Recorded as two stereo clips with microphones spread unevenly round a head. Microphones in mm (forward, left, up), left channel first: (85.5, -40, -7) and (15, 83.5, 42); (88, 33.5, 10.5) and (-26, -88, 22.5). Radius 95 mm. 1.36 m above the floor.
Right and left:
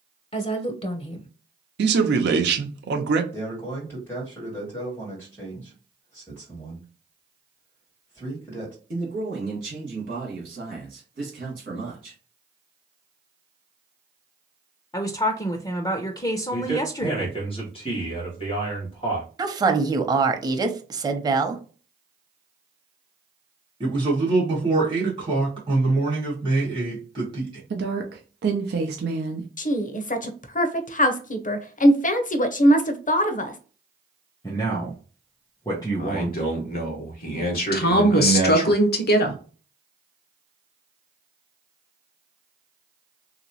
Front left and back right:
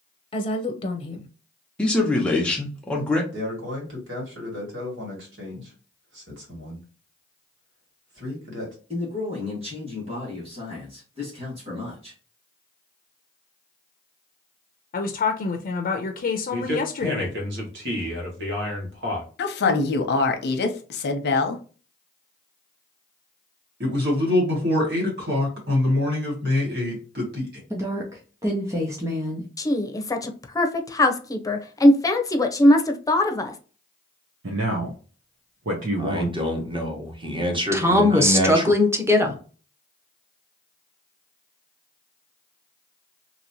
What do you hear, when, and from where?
0.3 s a woman speaking: 15° right, 0.7 m
1.8 s a man speaking: 130° left, 0.8 m
3.3 s a man speaking: 135° right, 2 m
8.9 s a man speaking: 165° left, 1.8 m
14.9 s a woman speaking: 10° left, 0.5 m
16.5 s a man speaking: 120° right, 1.7 m
19.4 s a woman speaking: 50° left, 0.8 m
23.8 s a man speaking: 170° right, 1.9 m
27.7 s a woman speaking: 150° left, 0.6 m
29.6 s a woman speaking: 25° right, 0.7 m
34.4 s a man speaking: 135° right, 0.8 m
36.0 s a man speaking: 70° right, 1.1 m
37.7 s a woman speaking: 60° right, 0.9 m